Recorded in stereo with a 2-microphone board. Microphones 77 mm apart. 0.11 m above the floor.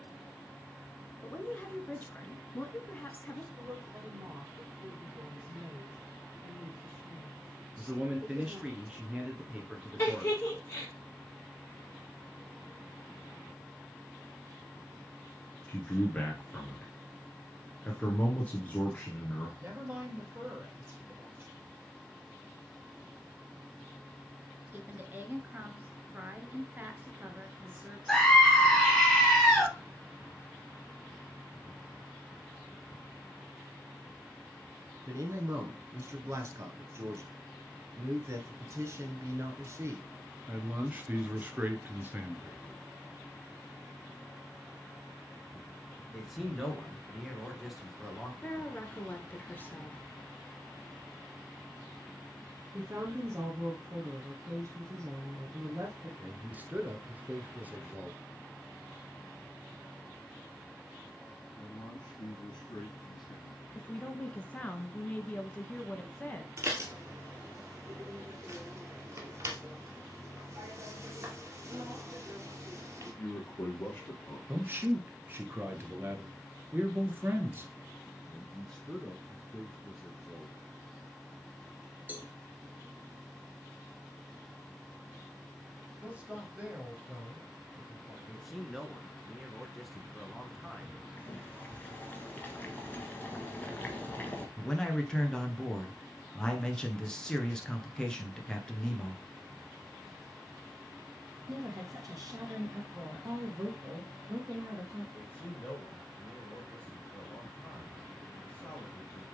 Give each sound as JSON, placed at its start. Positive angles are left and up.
{"t": 1.2, "sound": "a woman speaking", "side_deg": 25, "distance_m": 1.2}
{"t": 3.6, "sound": "a woman speaking", "side_deg": -45, "distance_m": 3.5}
{"t": 7.8, "sound": "a man speaking", "side_deg": -15, "distance_m": 1.3}
{"t": 10.0, "sound": "a giggle", "side_deg": 35, "distance_m": 3.5}
{"t": 15.7, "sound": "a man speaking", "side_deg": 20, "distance_m": 1.5}
{"t": 19.6, "sound": "a woman speaking", "side_deg": -35, "distance_m": 3.0}
{"t": 24.7, "sound": "a woman speaking", "side_deg": -25, "distance_m": 1.3}
{"t": 28.1, "sound": "a scream", "side_deg": 5, "distance_m": 1.6}
{"t": 35.1, "sound": "a man speaking", "side_deg": -40, "distance_m": 1.5}
{"t": 40.5, "sound": "a man speaking", "side_deg": -25, "distance_m": 1.2}
{"t": 46.1, "sound": "a man speaking", "side_deg": 0, "distance_m": 1.8}
{"t": 48.4, "sound": "a woman speaking", "side_deg": 25, "distance_m": 1.6}
{"t": 52.7, "sound": "a woman speaking", "side_deg": -40, "distance_m": 1.4}
{"t": 56.2, "sound": "a man speaking", "side_deg": -20, "distance_m": 1.1}
{"t": 61.5, "sound": "a man speaking", "side_deg": 65, "distance_m": 3.5}
{"t": 63.8, "sound": "a woman speaking", "side_deg": 20, "distance_m": 1.1}
{"t": 66.6, "sound": "dishes clattering", "side_deg": -40, "distance_m": 1.8}
{"t": 73.1, "sound": "a man speaking", "side_deg": 30, "distance_m": 3.0}
{"t": 74.5, "sound": "a man speaking", "side_deg": -30, "distance_m": 1.4}
{"t": 78.3, "sound": "a man speaking", "side_deg": 5, "distance_m": 1.2}
{"t": 82.1, "sound": "a cowbell", "side_deg": -20, "distance_m": 1.4}
{"t": 86.0, "sound": "a man speaking", "side_deg": -15, "distance_m": 2.5}
{"t": 88.3, "sound": "a man speaking", "side_deg": 0, "distance_m": 1.1}
{"t": 91.2, "sound": "boiling", "side_deg": 25, "distance_m": 1.5}
{"t": 94.6, "sound": "a man speaking", "side_deg": 10, "distance_m": 1.2}
{"t": 101.5, "sound": "a woman speaking", "side_deg": -50, "distance_m": 3.0}
{"t": 105.2, "sound": "a man speaking", "side_deg": 25, "distance_m": 4.5}